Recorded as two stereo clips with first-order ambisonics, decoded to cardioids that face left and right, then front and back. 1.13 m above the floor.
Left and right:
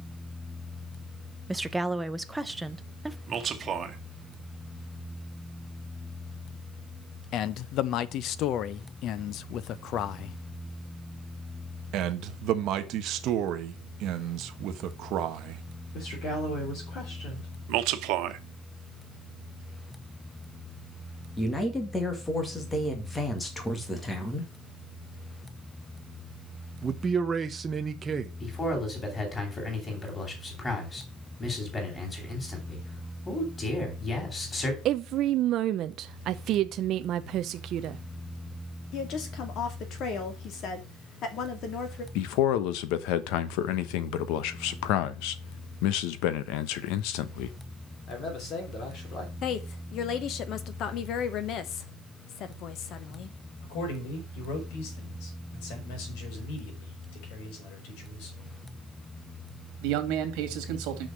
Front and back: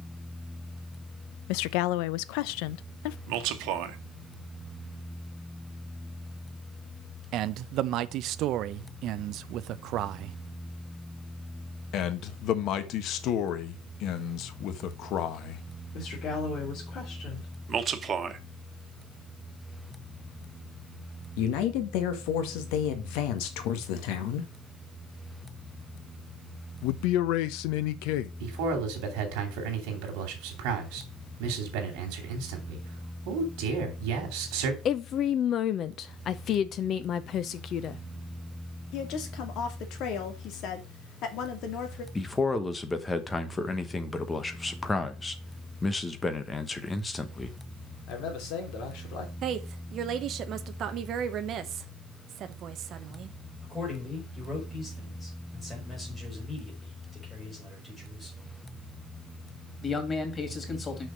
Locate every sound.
1.5 s a woman speaking: 5° right, 0.6 m
3.3 s a man speaking: 160° right, 1.2 m
7.3 s a man speaking: 135° left, 0.6 m
11.9 s a man speaking: 45° right, 1.2 m
15.9 s a woman speaking: 50° left, 3 m
17.7 s a man speaking: 115° right, 1.1 m
21.4 s a man speaking: 10° left, 1.8 m
26.8 s a man speaking: 15° right, 0.7 m
28.4 s a man speaking: 165° left, 3 m
34.9 s a woman speaking: 50° right, 0.5 m
38.9 s a woman speaking: 40° left, 2.5 m
42.1 s a man speaking: 80° left, 1.0 m
48.1 s a man speaking: 35° left, 3.5 m
49.4 s a woman speaking: 130° left, 1.1 m
53.6 s a man speaking: 80° left, 4.5 m
59.8 s a man speaking: 70° right, 2.5 m